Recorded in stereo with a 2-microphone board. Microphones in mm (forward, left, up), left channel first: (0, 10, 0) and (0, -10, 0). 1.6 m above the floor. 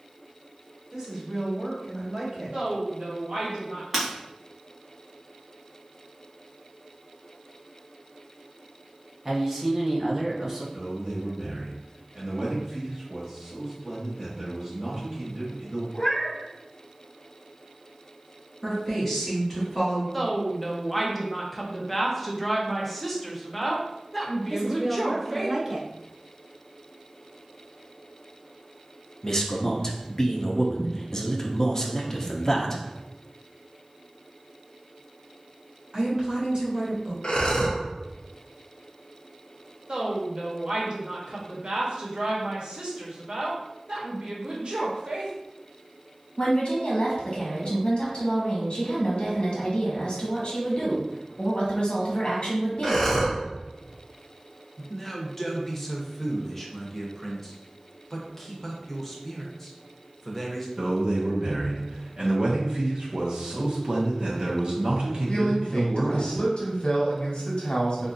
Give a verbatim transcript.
This is real work, and I like it. No, no, I did not. Have you seen any other? So they were married, and the wedding feast was so splendid that there was not a kingdom in the world. Her face seemed to follow. Oh, no, I did not come to Bath to drive my sisters about. That would be this a good joke, eh? I like it. Miss Grammont, being a woman, is a little more selective than that. I am planning to write a book. Oh, no, I did not come to Bath to drive my sisters about. That would be a good joke, eh? When Virginia left the carriage and went up to Lorraine, she had no definite idea as to what she would do, or what the result of her action would be. Now don't be so foolish, my dear Prince, but keep up your spirits, for there is... Though they were married, and the wedding feast was so splended that there was not a king in the world. He slipped and fell against the towels of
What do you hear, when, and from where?
0.9 s a woman speaking: 45° right (ahead or behind), 1.9 m
2.5 s a woman speaking: 50° right (ahead or behind), 1.3 m
3.9 s breaking glass: 15° right (ahead or behind), 1.6 m
9.2 s a man speaking: 20° right (ahead or behind), 0.9 m
10.7 s a man speaking: 30° right (ahead or behind), 1.5 m
15.9 s a cat meowing: 20° left (ahead or behind), 0.8 m
18.6 s a woman speaking: 5° left (ahead or behind), 1.7 m
20.1 s a woman speaking: 10° left (ahead or behind), 0.6 m
24.5 s a woman speaking: 30° right (ahead or behind), 0.8 m
29.2 s a man speaking: 25° left (ahead or behind), 0.6 m
35.9 s a woman speaking: 60° right (ahead or behind), 1.0 m
37.2 s breathing: 60° left (ahead or behind), 0.6 m
39.9 s a woman speaking: 50° right (ahead or behind), 1.0 m
46.4 s a woman speaking: 65° left (ahead or behind), 1.2 m
52.8 s breathing: 10° left (ahead or behind), 1.0 m
54.8 s a man speaking: 15° left (ahead or behind), 0.8 m
60.8 s a man speaking: 50° right (ahead or behind), 0.7 m
65.3 s a man speaking: 70° left (ahead or behind), 1.1 m